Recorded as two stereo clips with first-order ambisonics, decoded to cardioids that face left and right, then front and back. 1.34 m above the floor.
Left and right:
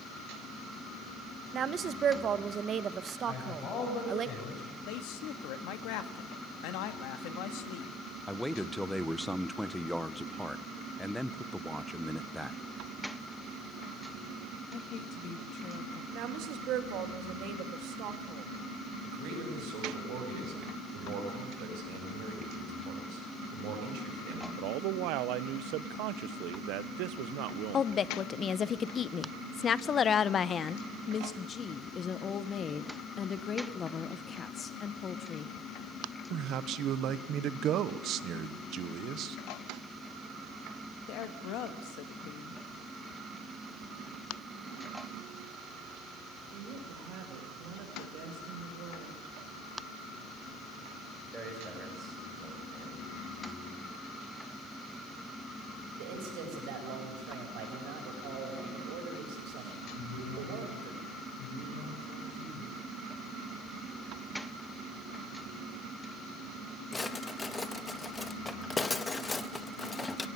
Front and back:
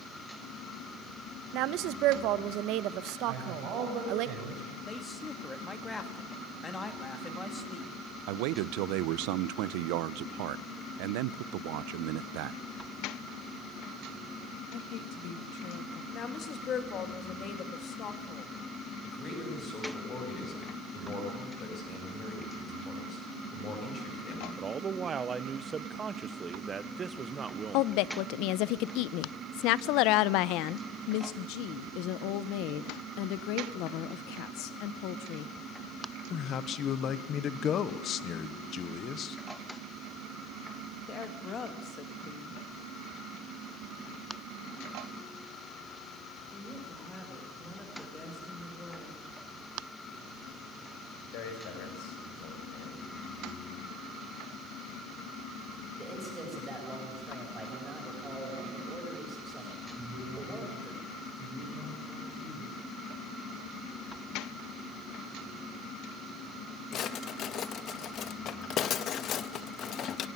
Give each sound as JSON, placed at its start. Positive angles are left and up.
{"t": 1.5, "sound": "a woman speaking", "azimuth_deg": -150, "distance_m": 0.8}
{"t": 3.3, "sound": "a man speaking", "azimuth_deg": 140, "distance_m": 9.0}
{"t": 4.9, "sound": "a man speaking", "azimuth_deg": 75, "distance_m": 1.7}
{"t": 8.3, "sound": "a man speaking", "azimuth_deg": 180, "distance_m": 0.6}
{"t": 14.7, "sound": "a woman speaking", "azimuth_deg": 35, "distance_m": 2.0}
{"t": 16.1, "sound": "a woman speaking", "azimuth_deg": -55, "distance_m": 2.0}
{"t": 19.0, "sound": "a man speaking", "azimuth_deg": -60, "distance_m": 7.0}
{"t": 24.6, "sound": "a man speaking", "azimuth_deg": -110, "distance_m": 0.6}
{"t": 27.7, "sound": "a woman speaking", "azimuth_deg": 25, "distance_m": 0.5}
{"t": 31.1, "sound": "a woman speaking", "azimuth_deg": 25, "distance_m": 0.9}
{"t": 36.3, "sound": "a man speaking", "azimuth_deg": -50, "distance_m": 0.9}
{"t": 41.1, "sound": "a woman speaking", "azimuth_deg": 60, "distance_m": 1.8}
{"t": 46.5, "sound": "a woman speaking", "azimuth_deg": -80, "distance_m": 5.5}
{"t": 51.3, "sound": "a man speaking", "azimuth_deg": -10, "distance_m": 7.5}
{"t": 56.0, "sound": "a man speaking", "azimuth_deg": -105, "distance_m": 7.5}
{"t": 60.0, "sound": "a man speaking", "azimuth_deg": 95, "distance_m": 8.0}
{"t": 66.9, "sound": "a drawer", "azimuth_deg": 20, "distance_m": 0.7}